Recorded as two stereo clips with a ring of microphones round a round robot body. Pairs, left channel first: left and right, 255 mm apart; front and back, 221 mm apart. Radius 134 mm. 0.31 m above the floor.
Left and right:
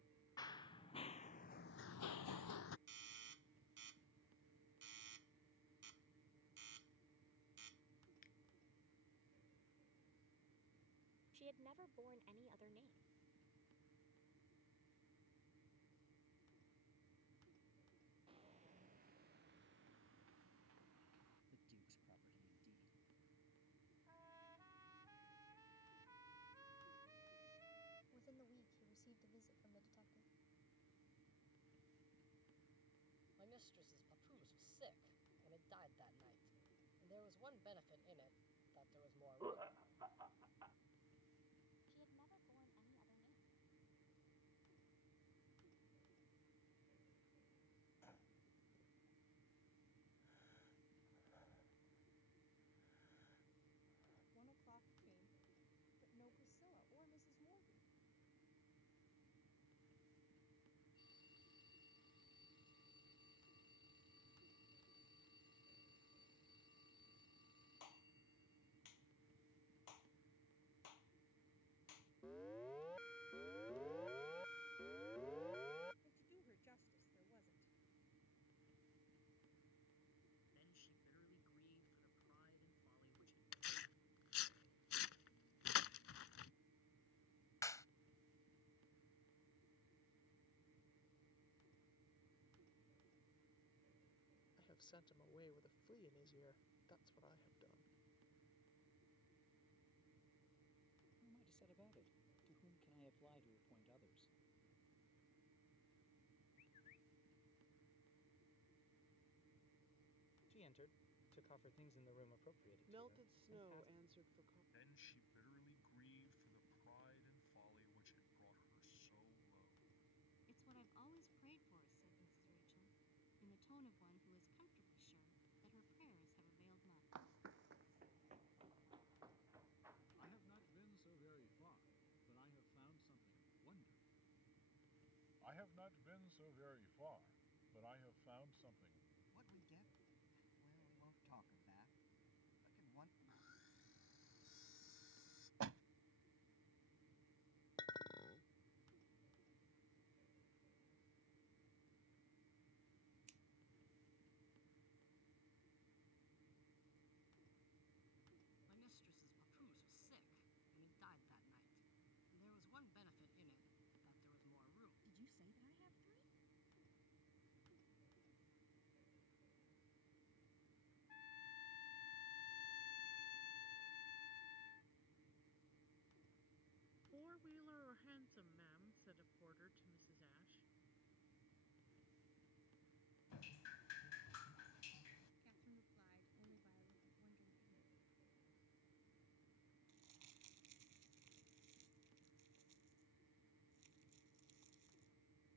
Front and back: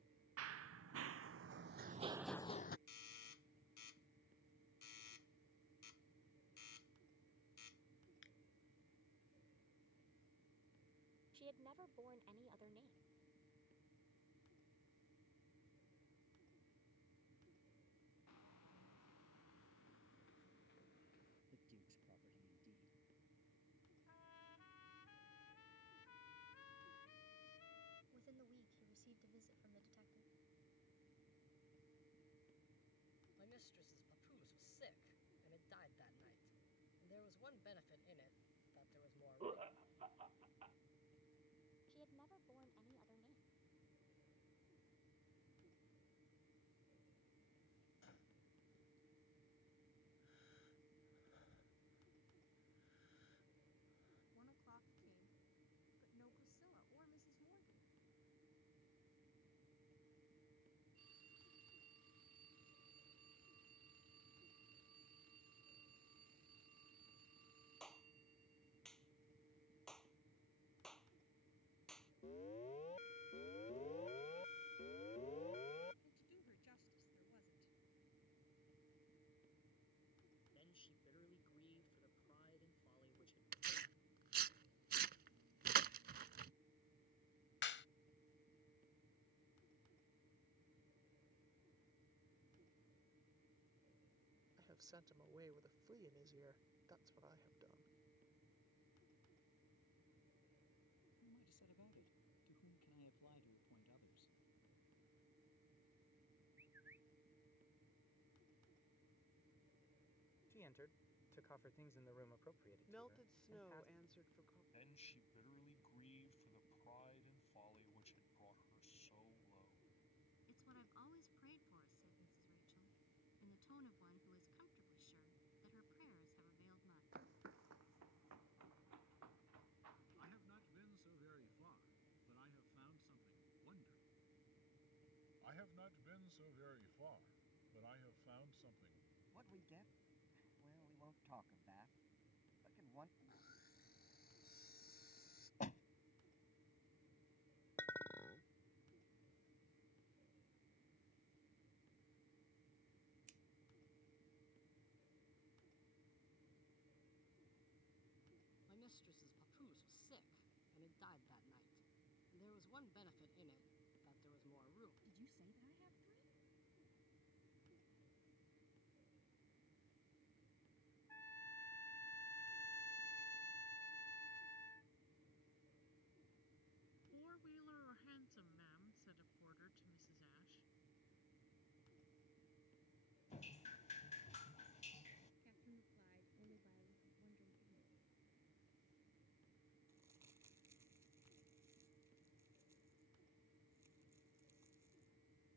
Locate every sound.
0.4 s running footsteps: 165° left; by 2.8 s 45° left
2.9 s a doorbell: 45° right
8.2 s a finger snap: 30° left
11.3 s a woman speaking: 130° right
18.3 s footsteps: 20° right; by 21.4 s 60° right
21.5 s a man speaking: 115° right
24.1 s a trumpet: 15° right
28.1 s a woman speaking: 165° left
33.4 s a man speaking: 25° right
39.4 s laughter: 150° right
41.9 s a woman speaking: 85° left
48.0 s breathing: 10° left
54.3 s a woman speaking: 25° left
61.0 s a phone ringing: 165° left
67.8 s a clap: 90° left
72.2 s an alarm: 5° left
76.0 s a woman speaking: 10° left
80.5 s a man speaking: 65° left
83.5 s tearing paper: 130° left
87.6 s a clap: 15° left
94.6 s a woman speaking: 130° left
101.2 s a man speaking: straight ahead
106.6 s a bird: 100° left
110.5 s a man speaking: 65° left
112.9 s a woman speaking: 80° right
114.7 s a man speaking: 55° left
120.5 s a woman speaking: 25° left
127.1 s footsteps: 120° right; by 130.9 s 175° right
130.2 s a man speaking: 160° left
135.4 s a man speaking: 175° right
139.3 s a man speaking: 100° left
143.2 s sawing: 45° left
145.6 s a door slam: 60° right
147.8 s a clink: 60° left
153.3 s scissors: 140° right
158.7 s a man speaking: 70° left
165.1 s a woman speaking: 135° right
171.1 s a trumpet: 80° left
177.1 s a woman speaking: 5° right
183.3 s dripping: 60° left
185.4 s a woman speaking: 120° right
189.9 s crumpling: 100° right